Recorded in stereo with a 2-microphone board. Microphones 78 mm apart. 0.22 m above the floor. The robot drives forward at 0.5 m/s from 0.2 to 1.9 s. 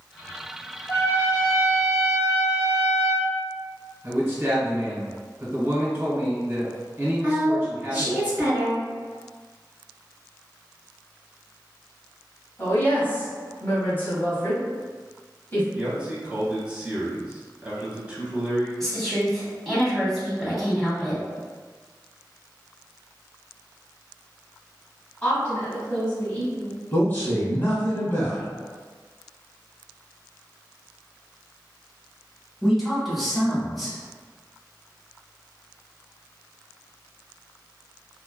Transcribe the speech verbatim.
I would stab the man, but the woman told me that if any misfortune um, happens... She is better. Oh yes, murmured Sir Wilfrid. If Yahtzee called it Ceres, after the tutelary... It's the truth, and it hurts me, but I can't help it. Often at the close of the evening. Don't say nothing about it. We talked of sons.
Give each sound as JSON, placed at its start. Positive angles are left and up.
{"t": 0.9, "sound": "a trumpet", "side_deg": 35, "distance_m": 0.6}
{"t": 4.0, "sound": "a man speaking", "side_deg": -35, "distance_m": 1.5}
{"t": 7.2, "sound": "a woman speaking", "side_deg": -20, "distance_m": 1.8}
{"t": 12.6, "sound": "a woman speaking", "side_deg": 30, "distance_m": 1.1}
{"t": 15.8, "sound": "a man speaking", "side_deg": -20, "distance_m": 1.3}
{"t": 18.8, "sound": "a woman speaking", "side_deg": 5, "distance_m": 1.6}
{"t": 25.2, "sound": "a woman speaking", "side_deg": 20, "distance_m": 1.1}
{"t": 26.9, "sound": "a man speaking", "side_deg": 25, "distance_m": 1.0}
{"t": 32.6, "sound": "a man speaking", "side_deg": 0, "distance_m": 0.9}